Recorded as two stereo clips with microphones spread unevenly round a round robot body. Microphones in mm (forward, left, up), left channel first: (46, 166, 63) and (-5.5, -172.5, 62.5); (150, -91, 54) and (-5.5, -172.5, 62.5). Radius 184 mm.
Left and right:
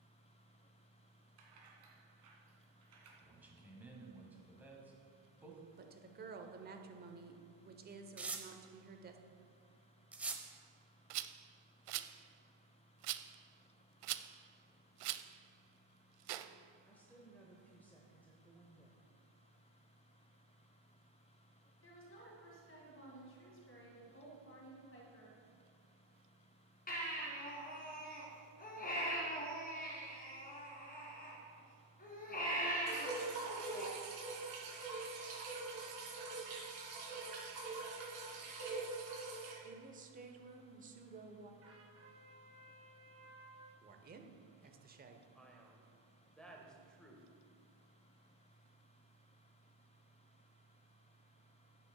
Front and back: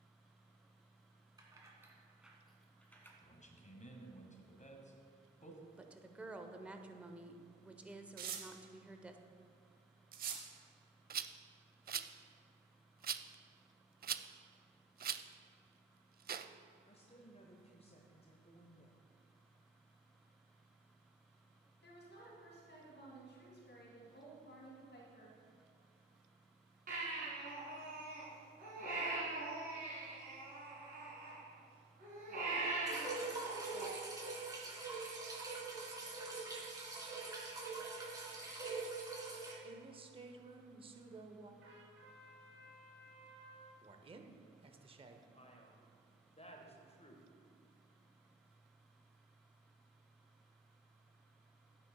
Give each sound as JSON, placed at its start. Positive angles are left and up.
{"t": 1.4, "sound": "keys jangling", "azimuth_deg": -85, "distance_m": 2.5}
{"t": 3.2, "sound": "a man speaking", "azimuth_deg": -15, "distance_m": 2.0}
{"t": 5.8, "sound": "a woman speaking", "azimuth_deg": -70, "distance_m": 1.0}
{"t": 8.2, "sound": "tearing paper", "azimuth_deg": 175, "distance_m": 0.6}
{"t": 11.1, "sound": "a rattle", "azimuth_deg": -110, "distance_m": 0.6}
{"t": 16.9, "sound": "a woman speaking", "azimuth_deg": 0, "distance_m": 1.1}
{"t": 21.8, "sound": "a woman speaking", "azimuth_deg": 30, "distance_m": 3.0}
{"t": 26.9, "sound": "a baby crying", "azimuth_deg": 150, "distance_m": 1.8}
{"t": 32.9, "sound": "dripping", "azimuth_deg": -80, "distance_m": 3.0}
{"t": 39.6, "sound": "a woman speaking", "azimuth_deg": -135, "distance_m": 1.0}
{"t": 41.6, "sound": "a trumpet", "azimuth_deg": -150, "distance_m": 2.5}
{"t": 43.8, "sound": "a man speaking", "azimuth_deg": -130, "distance_m": 0.9}
{"t": 45.4, "sound": "a man speaking", "azimuth_deg": -5, "distance_m": 1.5}